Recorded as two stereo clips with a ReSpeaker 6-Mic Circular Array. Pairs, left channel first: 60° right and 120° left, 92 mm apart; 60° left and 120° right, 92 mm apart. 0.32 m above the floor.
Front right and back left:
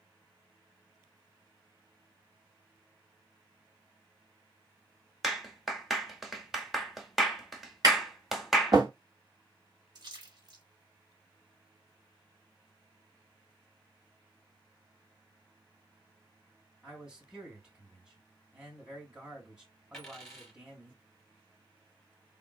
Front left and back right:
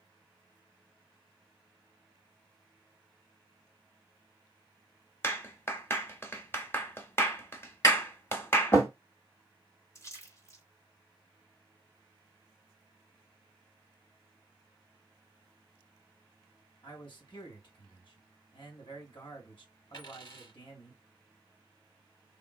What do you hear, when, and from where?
5.2 s a clap: 35° left, 1.1 m
7.8 s tapping: 95° left, 1.4 m
9.9 s a splash: 110° left, 1.3 m
16.8 s a man speaking: 40° left, 3 m
19.9 s a dropped coin: 25° left, 2.5 m